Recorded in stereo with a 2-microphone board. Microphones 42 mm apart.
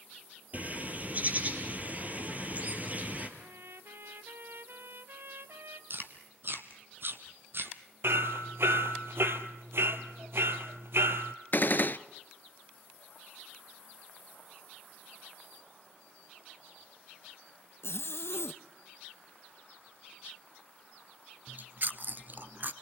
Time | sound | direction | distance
0.5 | a bird | 40° right (ahead or behind) | 2.5 m
3.4 | a trumpet | 60° right (ahead or behind) | 0.8 m
5.9 | chewing | 55° right (ahead or behind) | 1.2 m
8.0 | hammering | 70° right (ahead or behind) | 1.0 m
11.5 | a gunshot | 50° left (ahead or behind) | 0.6 m
17.8 | a zipper | 75° left (ahead or behind) | 0.8 m
21.5 | chewing | 50° right (ahead or behind) | 0.8 m